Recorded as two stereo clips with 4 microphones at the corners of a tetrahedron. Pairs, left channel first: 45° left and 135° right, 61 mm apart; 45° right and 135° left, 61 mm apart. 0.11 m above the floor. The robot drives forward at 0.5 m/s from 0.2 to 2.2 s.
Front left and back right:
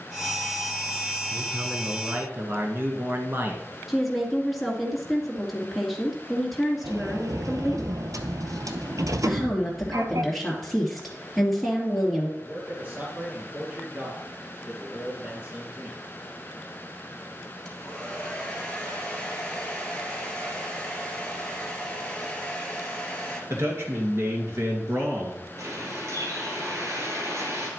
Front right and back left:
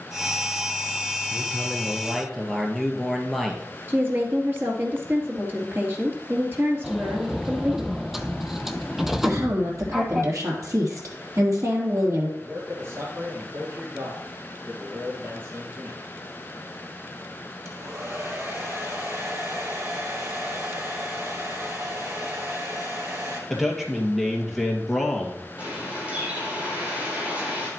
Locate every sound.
1.3 s a man speaking: 105° right, 1.1 m; by 3.6 s 135° right, 1.3 m
3.9 s a woman speaking: 135° left, 2 m
6.8 s a sliding door: 140° right, 0.6 m
9.2 s a woman speaking: 130° left, 2.5 m
12.4 s a man speaking: 170° left, 2.5 m
17.6 s a hair dryer: 115° left, 2.5 m
23.5 s a man speaking: 135° right, 2 m
25.6 s a bird: 160° right, 4 m